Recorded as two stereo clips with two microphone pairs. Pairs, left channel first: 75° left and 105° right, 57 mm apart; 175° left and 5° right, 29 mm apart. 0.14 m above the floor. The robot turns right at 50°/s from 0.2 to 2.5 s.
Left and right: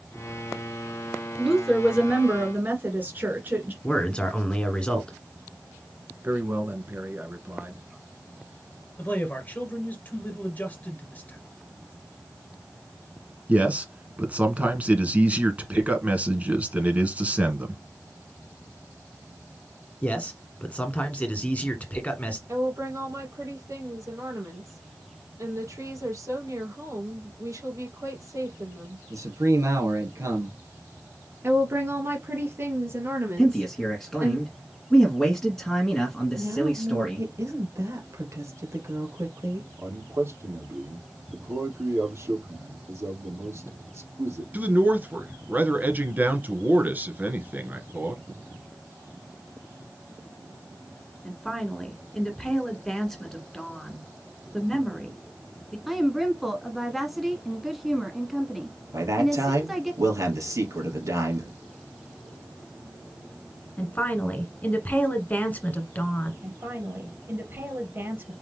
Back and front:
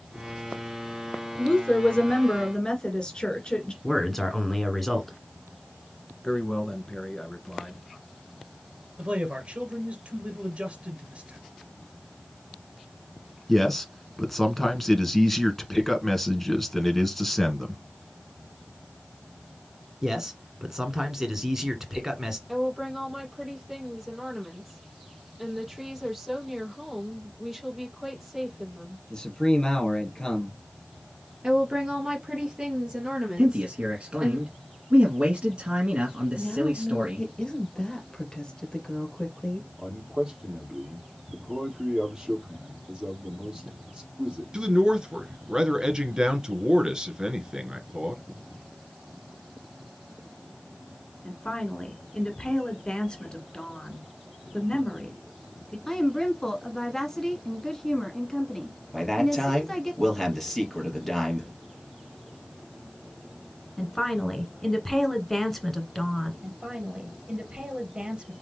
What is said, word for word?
Luther was a member of the Methodist Church. It... Words are only a result. Very well then, Perry, I replied. The play of our children is too little adjusted to this time. Yes, but sometimes it is easier to pick up messages than it is to send them. Yes, but sometimes it is easier to pick up messages. I will bring all my pretty things and ornaments. And the trees are so near home, we shall be quite safe in them. The supreme hour had come. I will bring all my pretty things and ornaments. Pentheus here exclaimed, and... We have wasted time enough on this no, silly story. No, it isn't that, protested the girl quickly. Unquestionably, the poetry of Chopin is of the most exquisite. To the northward, rather edging down toward us, if anything, I thought. And finally, in the pale advancement of dawn, the memory. The I am brimful of vivacity and good humor in company. By that and time, I get we'll have the secret of the dime. And finally, in the pale advancement of dawn, and finally, in the pale advancement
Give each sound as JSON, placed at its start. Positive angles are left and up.
{"t": 1.4, "sound": "a woman speaking", "azimuth_deg": 155, "distance_m": 2.0}
{"t": 3.8, "sound": "a man speaking", "azimuth_deg": 110, "distance_m": 1.5}
{"t": 6.2, "sound": "a man speaking", "azimuth_deg": -140, "distance_m": 1.3}
{"t": 9.0, "sound": "a man speaking", "azimuth_deg": 20, "distance_m": 2.0}
{"t": 13.5, "sound": "a man speaking", "azimuth_deg": -125, "distance_m": 1.5}
{"t": 20.0, "sound": "a man speaking", "azimuth_deg": 55, "distance_m": 1.6}
{"t": 22.5, "sound": "a woman speaking", "azimuth_deg": -85, "distance_m": 3.5}
{"t": 29.1, "sound": "a man speaking", "azimuth_deg": -125, "distance_m": 3.0}
{"t": 31.4, "sound": "a woman speaking", "azimuth_deg": -65, "distance_m": 2.5}
{"t": 33.4, "sound": "a man speaking", "azimuth_deg": -5, "distance_m": 1.8}
{"t": 36.4, "sound": "a woman speaking", "azimuth_deg": -125, "distance_m": 2.5}
{"t": 39.8, "sound": "a man speaking", "azimuth_deg": -70, "distance_m": 3.5}
{"t": 44.5, "sound": "a man speaking", "azimuth_deg": -60, "distance_m": 1.7}
{"t": 51.2, "sound": "a woman speaking", "azimuth_deg": 155, "distance_m": 2.0}
{"t": 55.9, "sound": "a woman speaking", "azimuth_deg": 165, "distance_m": 1.4}
{"t": 58.9, "sound": "a man speaking", "azimuth_deg": -105, "distance_m": 3.0}
{"t": 63.8, "sound": "a woman speaking", "azimuth_deg": 105, "distance_m": 1.5}
{"t": 66.4, "sound": "a woman speaking", "azimuth_deg": -60, "distance_m": 3.5}